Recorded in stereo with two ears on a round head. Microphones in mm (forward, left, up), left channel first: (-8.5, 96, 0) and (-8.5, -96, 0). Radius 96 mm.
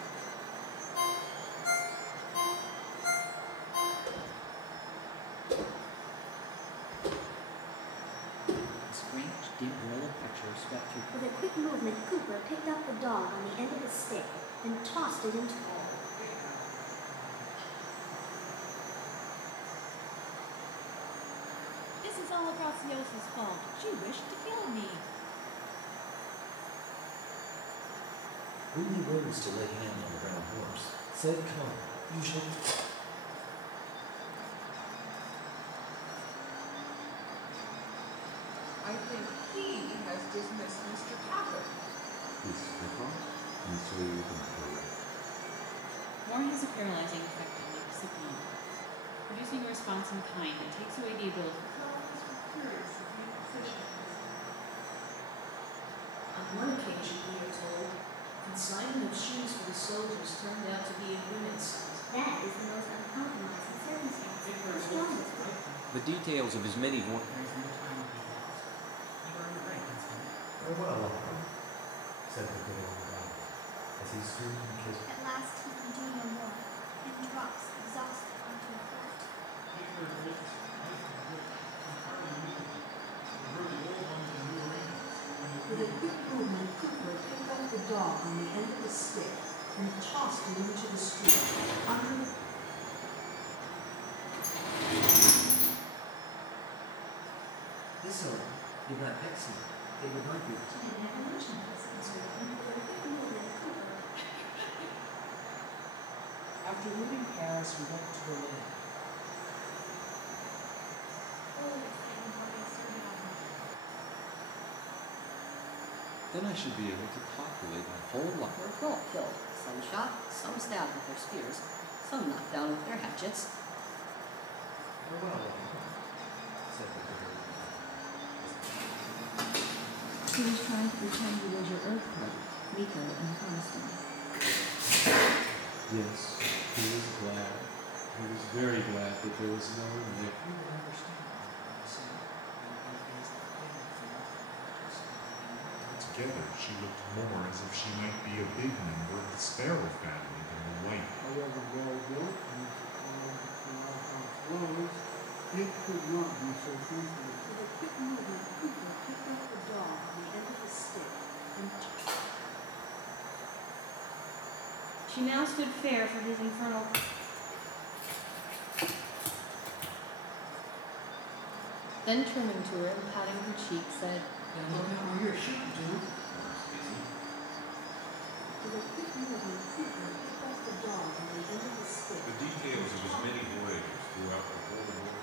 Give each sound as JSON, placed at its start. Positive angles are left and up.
{"t": 0.9, "sound": "a ringtone", "side_deg": 65, "distance_m": 1.4}
{"t": 4.1, "sound": "a whoosh", "side_deg": -55, "distance_m": 1.8}
{"t": 8.9, "sound": "a man speaking", "side_deg": 25, "distance_m": 0.7}
{"t": 11.1, "sound": "a woman speaking", "side_deg": -5, "distance_m": 1.6}
{"t": 15.6, "sound": "a woman speaking", "side_deg": 70, "distance_m": 3.0}
{"t": 22.0, "sound": "a woman speaking", "side_deg": 30, "distance_m": 0.6}
{"t": 28.7, "sound": "a man speaking", "side_deg": -35, "distance_m": 2.0}
{"t": 32.5, "sound": "cutlery clinking", "side_deg": -35, "distance_m": 1.0}
{"t": 38.8, "sound": "a woman speaking", "side_deg": 0, "distance_m": 2.5}
{"t": 42.4, "sound": "a man speaking", "side_deg": 15, "distance_m": 1.1}
{"t": 46.3, "sound": "a woman speaking", "side_deg": 30, "distance_m": 1.2}
{"t": 51.6, "sound": "a woman speaking", "side_deg": 50, "distance_m": 3.5}
{"t": 56.3, "sound": "a woman speaking", "side_deg": -25, "distance_m": 6.0}
{"t": 62.1, "sound": "a woman speaking", "side_deg": 30, "distance_m": 3.5}
{"t": 64.4, "sound": "a man speaking", "side_deg": 20, "distance_m": 4.5}
{"t": 65.9, "sound": "a man speaking", "side_deg": -20, "distance_m": 0.6}
{"t": 67.3, "sound": "a man speaking", "side_deg": -20, "distance_m": 3.0}
{"t": 70.6, "sound": "a man speaking", "side_deg": 5, "distance_m": 2.5}
{"t": 75.1, "sound": "a woman speaking", "side_deg": -5, "distance_m": 1.3}
{"t": 79.7, "sound": "a man speaking", "side_deg": -10, "distance_m": 4.5}
{"t": 85.7, "sound": "a woman speaking", "side_deg": -15, "distance_m": 4.0}
{"t": 91.2, "sound": "a sliding door", "side_deg": 30, "distance_m": 1.7}
{"t": 98.0, "sound": "a man speaking", "side_deg": -35, "distance_m": 5.0}
{"t": 100.7, "sound": "a woman speaking", "side_deg": 20, "distance_m": 5.0}
{"t": 102.6, "sound": "a woman speaking", "side_deg": 65, "distance_m": 3.5}
{"t": 104.1, "sound": "breathing", "side_deg": 85, "distance_m": 3.5}
{"t": 106.6, "sound": "a woman speaking", "side_deg": -15, "distance_m": 2.5}
{"t": 111.6, "sound": "a woman speaking", "side_deg": 55, "distance_m": 3.0}
{"t": 116.3, "sound": "a man speaking", "side_deg": 0, "distance_m": 1.0}
{"t": 118.6, "sound": "a man speaking", "side_deg": 0, "distance_m": 1.1}
{"t": 125.0, "sound": "a man speaking", "side_deg": -25, "distance_m": 4.0}
{"t": 128.6, "sound": "footsteps", "side_deg": -30, "distance_m": 2.0}
{"t": 130.4, "sound": "a woman speaking", "side_deg": 25, "distance_m": 0.8}
{"t": 134.3, "sound": "chopping", "side_deg": 10, "distance_m": 4.0}
{"t": 135.9, "sound": "a man speaking", "side_deg": -20, "distance_m": 1.0}
{"t": 140.4, "sound": "a man speaking", "side_deg": 65, "distance_m": 3.0}
{"t": 145.8, "sound": "a man speaking", "side_deg": 45, "distance_m": 1.5}
{"t": 151.2, "sound": "a man speaking", "side_deg": 45, "distance_m": 1.9}
{"t": 157.5, "sound": "a woman speaking", "side_deg": 45, "distance_m": 1.4}
{"t": 162.0, "sound": "a splash", "side_deg": -5, "distance_m": 3.5}
{"t": 165.1, "sound": "a woman speaking", "side_deg": -30, "distance_m": 1.4}
{"t": 166.9, "sound": "a clink", "side_deg": 10, "distance_m": 1.3}
{"t": 172.1, "sound": "a woman speaking", "side_deg": 25, "distance_m": 1.0}
{"t": 174.5, "sound": "a man speaking", "side_deg": 20, "distance_m": 4.0}
{"t": 178.6, "sound": "a woman speaking", "side_deg": 30, "distance_m": 1.9}
{"t": 182.2, "sound": "a man speaking", "side_deg": 60, "distance_m": 2.5}